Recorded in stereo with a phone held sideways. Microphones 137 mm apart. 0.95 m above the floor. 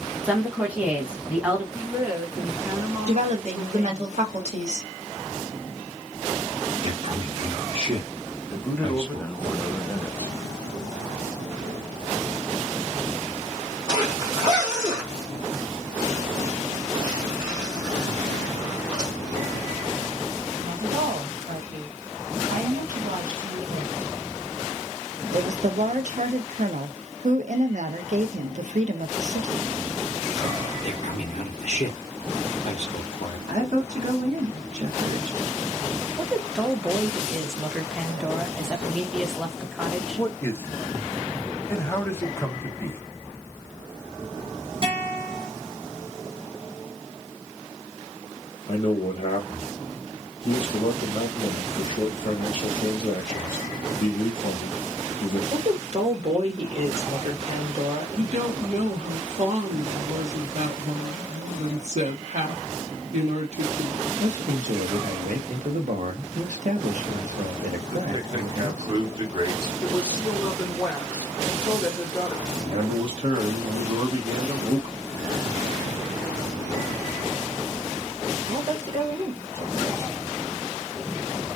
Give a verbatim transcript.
Some of the courtiers, the elder developing the mental faculties. Shit. It was the large-hearted colonel who, in a manner, gave him the freedom of the city. They were coming out of the ship. I spoke quiet. I vote to go in, Jeffrey. What a dull boy he is, muttered Pandora, as Epimetheus left the cottage. What is it? And how does it come to be? I know what happened. He used to work in that moment for short financial transactions. Be refunded. What a dull boy he is, muttered Pandora. You don't know how fond he was of that woman, and said half in order to... Let's consider how went into the barn to establish himself in a crack. Everything had proved the grace. It was sealed up in wax, and so that had done it. The handle was turned, and the door began to move. Well, let's go in.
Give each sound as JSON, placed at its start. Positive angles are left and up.
{"t": 0.2, "sound": "a woman speaking", "side_deg": -10, "distance_m": 0.8}
{"t": 1.7, "sound": "a woman speaking", "side_deg": -15, "distance_m": 0.8}
{"t": 3.1, "sound": "a woman speaking", "side_deg": -55, "distance_m": 1.3}
{"t": 6.8, "sound": "a man speaking", "side_deg": -45, "distance_m": 1.2}
{"t": 8.5, "sound": "a man speaking", "side_deg": 15, "distance_m": 0.7}
{"t": 13.9, "sound": "a zipper", "side_deg": -30, "distance_m": 1.3}
{"t": 20.6, "sound": "a woman speaking", "side_deg": -70, "distance_m": 1.1}
{"t": 25.3, "sound": "a woman speaking", "side_deg": -60, "distance_m": 0.5}
{"t": 30.8, "sound": "a man speaking", "side_deg": 55, "distance_m": 0.7}
{"t": 33.5, "sound": "a woman speaking", "side_deg": -55, "distance_m": 1.5}
{"t": 36.2, "sound": "a woman speaking", "side_deg": -5, "distance_m": 0.6}
{"t": 40.2, "sound": "a man speaking", "side_deg": 15, "distance_m": 0.7}
{"t": 44.8, "sound": "a guitar", "side_deg": -40, "distance_m": 0.6}
{"t": 48.7, "sound": "a man speaking", "side_deg": 45, "distance_m": 0.9}
{"t": 55.5, "sound": "a woman speaking", "side_deg": -45, "distance_m": 1.0}
{"t": 58.2, "sound": "a woman speaking", "side_deg": -55, "distance_m": 1.0}
{"t": 64.2, "sound": "a man speaking", "side_deg": -65, "distance_m": 0.6}
{"t": 67.9, "sound": "a man speaking", "side_deg": -35, "distance_m": 1.3}
{"t": 69.8, "sound": "a woman speaking", "side_deg": 10, "distance_m": 1.1}
{"t": 72.6, "sound": "a man speaking", "side_deg": -40, "distance_m": 0.9}
{"t": 78.5, "sound": "a woman speaking", "side_deg": -45, "distance_m": 1.1}